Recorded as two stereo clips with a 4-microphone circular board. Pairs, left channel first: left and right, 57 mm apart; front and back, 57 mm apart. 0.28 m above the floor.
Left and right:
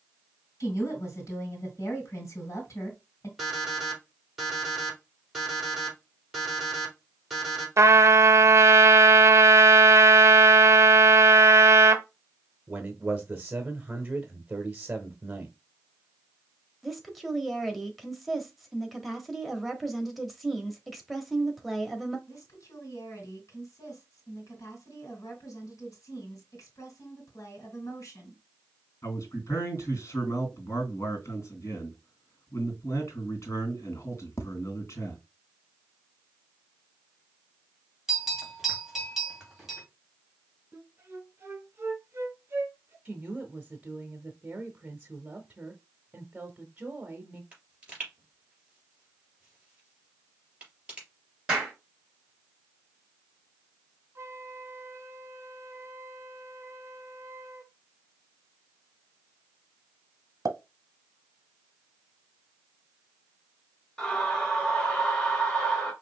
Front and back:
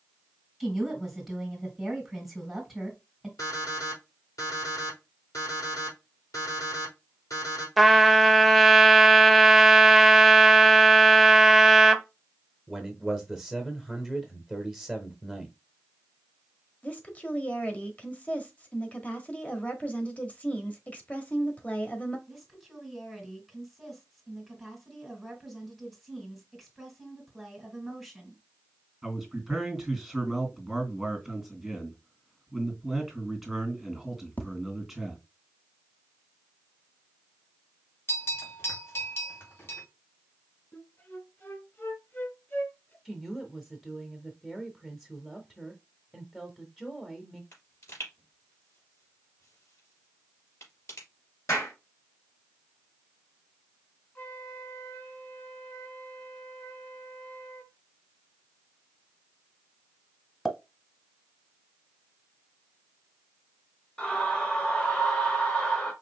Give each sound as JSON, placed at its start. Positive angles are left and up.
{"t": 0.6, "sound": "a woman speaking", "azimuth_deg": 95, "distance_m": 2.5}
{"t": 3.4, "sound": "an alarm clock", "azimuth_deg": -5, "distance_m": 3.5}
{"t": 7.8, "sound": "a trumpet", "azimuth_deg": -90, "distance_m": 0.6}
{"t": 12.7, "sound": "a man speaking", "azimuth_deg": -85, "distance_m": 0.9}
{"t": 16.8, "sound": "a woman speaking", "azimuth_deg": -5, "distance_m": 1.1}
{"t": 22.3, "sound": "a woman speaking", "azimuth_deg": 90, "distance_m": 2.5}
{"t": 29.0, "sound": "a man speaking", "azimuth_deg": 95, "distance_m": 3.0}
{"t": 34.4, "sound": "tapping", "azimuth_deg": 60, "distance_m": 0.6}
{"t": 38.1, "sound": "a bell", "azimuth_deg": -10, "distance_m": 2.0}
{"t": 40.7, "sound": "a flute", "azimuth_deg": -45, "distance_m": 1.5}
{"t": 43.0, "sound": "a woman speaking", "azimuth_deg": -70, "distance_m": 0.9}
{"t": 47.5, "sound": "a pop", "azimuth_deg": -20, "distance_m": 3.0}
{"t": 51.5, "sound": "a clap", "azimuth_deg": -15, "distance_m": 3.5}
{"t": 54.1, "sound": "a flute", "azimuth_deg": -50, "distance_m": 1.2}
{"t": 60.5, "sound": "a pop", "azimuth_deg": -85, "distance_m": 0.8}
{"t": 64.0, "sound": "a scream", "azimuth_deg": 40, "distance_m": 1.1}